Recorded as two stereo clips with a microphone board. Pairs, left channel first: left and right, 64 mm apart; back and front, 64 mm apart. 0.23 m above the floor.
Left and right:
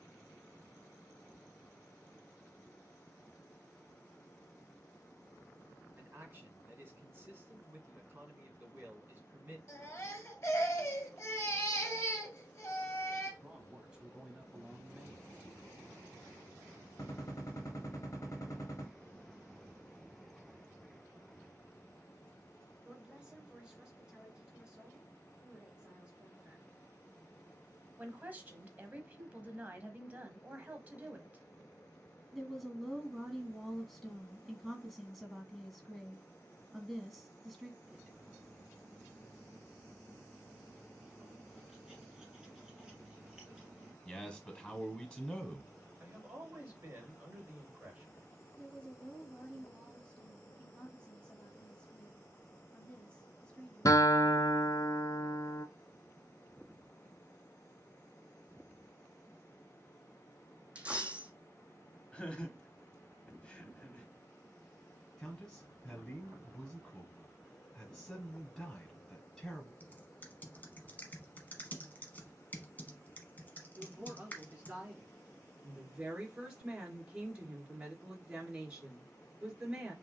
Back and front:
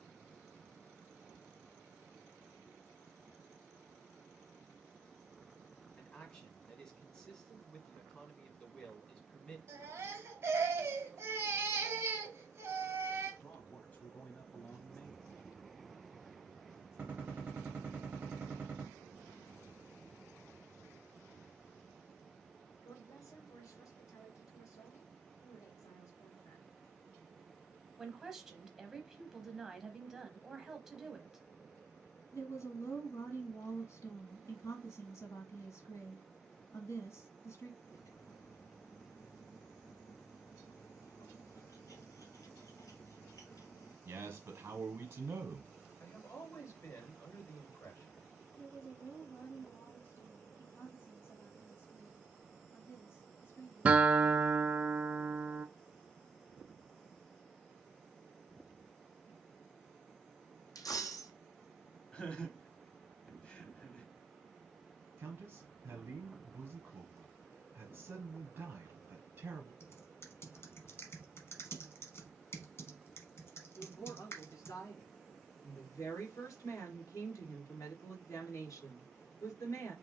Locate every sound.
6.0 s a man speaking: 115° right, 1.8 m
9.7 s a baby crying: 50° left, 1.9 m
13.4 s a man speaking: 150° right, 1.0 m
17.0 s a gunshot: 65° left, 2 m
22.8 s a woman speaking: 165° right, 3 m
28.0 s a woman speaking: 80° right, 1.0 m
32.3 s a woman speaking: straight behind, 1.7 m
37.8 s cutlery clinking: 165° right, 1.8 m
44.0 s a man speaking: 20° left, 1.3 m
46.0 s a man speaking: 145° right, 3.5 m
48.5 s a woman speaking: 155° left, 2.0 m
53.9 s a guitar: 65° left, 0.6 m
60.8 s a dropped coin: 160° right, 1.0 m
62.1 s laughter: 135° left, 1.3 m
65.2 s a man speaking: 20° left, 1.3 m
69.8 s typing on a keyboard: 145° left, 0.9 m
73.8 s a man speaking: 155° right, 2.5 m
75.6 s a woman speaking: 155° right, 3 m